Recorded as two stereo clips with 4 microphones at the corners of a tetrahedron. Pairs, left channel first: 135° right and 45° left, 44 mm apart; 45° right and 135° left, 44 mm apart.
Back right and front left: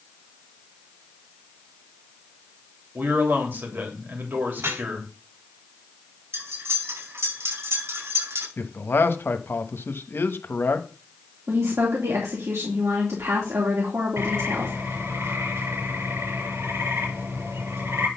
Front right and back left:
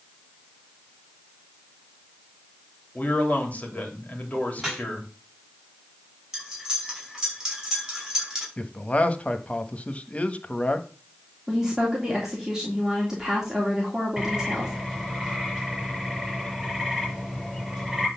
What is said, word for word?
"We are alone," said Denton, "and the door is secure." If the last hypothesis is correct... When he spoke of the execution, he wanted to pass over the horrible details.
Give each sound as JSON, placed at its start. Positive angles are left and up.
{"t": 3.0, "sound": "a man speaking", "azimuth_deg": 5, "distance_m": 3.0}
{"t": 4.6, "sound": "dripping", "azimuth_deg": 45, "distance_m": 5.5}
{"t": 6.3, "sound": "cutlery clinking", "azimuth_deg": 55, "distance_m": 5.5}
{"t": 8.6, "sound": "a man speaking", "azimuth_deg": -105, "distance_m": 1.2}
{"t": 11.5, "sound": "a woman speaking", "azimuth_deg": 55, "distance_m": 3.0}
{"t": 14.2, "sound": "a bird", "azimuth_deg": 50, "distance_m": 8.0}